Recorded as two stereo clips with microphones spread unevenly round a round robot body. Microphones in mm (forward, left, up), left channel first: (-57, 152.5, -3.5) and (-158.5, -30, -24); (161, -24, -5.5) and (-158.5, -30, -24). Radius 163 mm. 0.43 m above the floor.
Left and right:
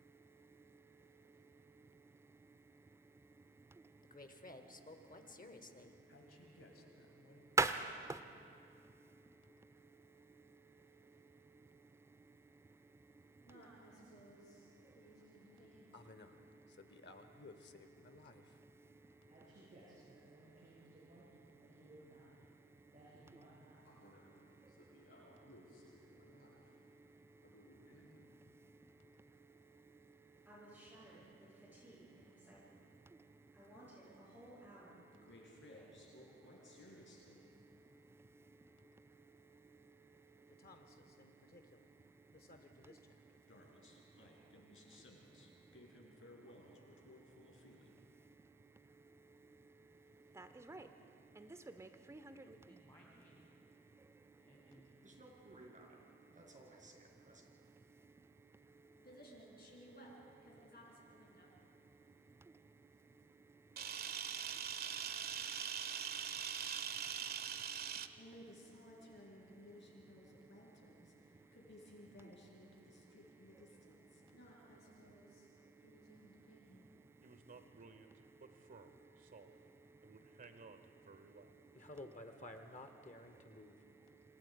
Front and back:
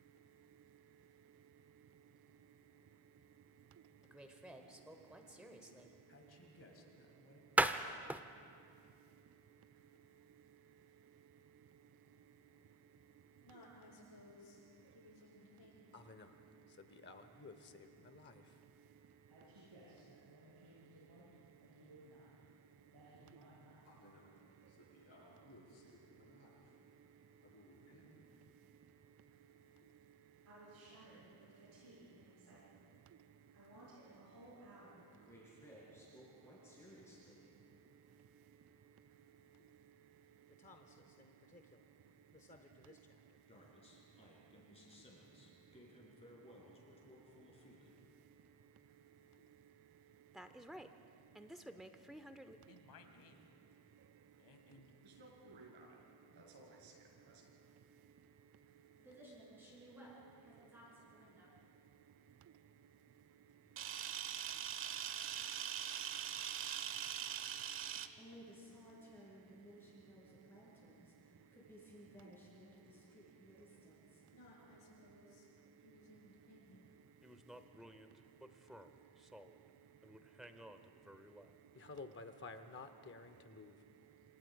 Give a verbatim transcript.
The great Fred spoke quite seriously. How'd she guess that? Alena, said the owl, you have saved my life. I was shattered with fatigue and excitement. I wanted a whole hour. The great Fred spoke quite seriously. The Thomases in particular, the subject of this chapter. Darkness, Ike, and Missus Simmons gave him farewells which were full of feeling. That is right, and this would make three hundred. In my name. There's no worry about it. That's all I see at present. Position is extremely well because it's opposite the window. Only the solitary illusion of the lanterns could be seen vanishing into the street in the distance. Not as it was. It was not brilliant, but firm, solid, and would hang on to the very last. He huddled by the fire, not daring to move.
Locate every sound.
4.0 s a woman speaking: 95° left, 1.7 m
6.1 s a man speaking: 50° left, 3 m
7.6 s a door slam: 110° right, 0.5 m
13.4 s a woman speaking: straight ahead, 9 m
15.9 s a man speaking: 50° left, 1.2 m
19.3 s a man speaking: 170° right, 7 m
23.9 s a man speaking: 45° left, 8.5 m
30.4 s a woman speaking: 160° left, 8.5 m
35.1 s a woman speaking: 85° left, 5 m
40.5 s a man speaking: 60° left, 0.9 m
43.5 s a man speaking: 75° left, 5 m
50.3 s a woman speaking: 100° right, 0.8 m
52.7 s a man speaking: 20° right, 2.5 m
55.0 s a man speaking: 170° right, 5 m
59.0 s a woman speaking: 95° left, 6 m
63.8 s a camera shutter: 140° right, 0.9 m
68.2 s a woman speaking: 85° left, 7 m
74.3 s a woman speaking: 40° left, 6.5 m
77.2 s a man speaking: 90° right, 1.1 m
81.8 s a man speaking: 25° left, 1.0 m